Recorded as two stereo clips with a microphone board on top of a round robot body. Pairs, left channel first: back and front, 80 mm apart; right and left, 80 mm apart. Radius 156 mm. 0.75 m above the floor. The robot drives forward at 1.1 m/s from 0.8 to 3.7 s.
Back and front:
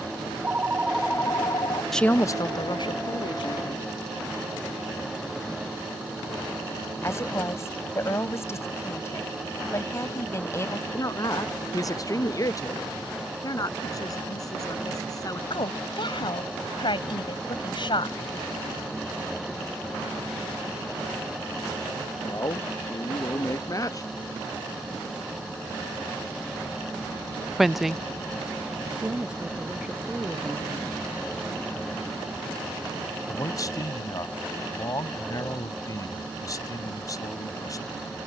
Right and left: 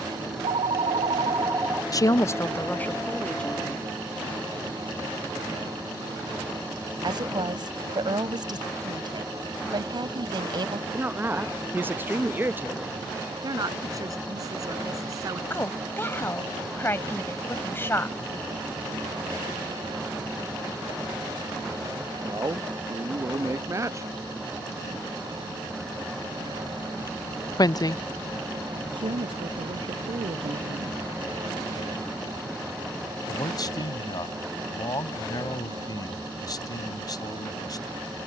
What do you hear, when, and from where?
0.3 s a phone ringing: 75° left; by 2.9 s 165° left
1.9 s a woman speaking: 95° right; by 4.0 s 170° right
7.0 s a woman speaking: 120° left
10.9 s a woman speaking: 150° left
13.4 s a woman speaking: 135° left
15.5 s a woman speaking: 155° right
22.2 s a man speaking: 140° left
27.6 s a woman speaking: 85° right
28.9 s a woman speaking: 80° left
33.3 s a man speaking: 130° right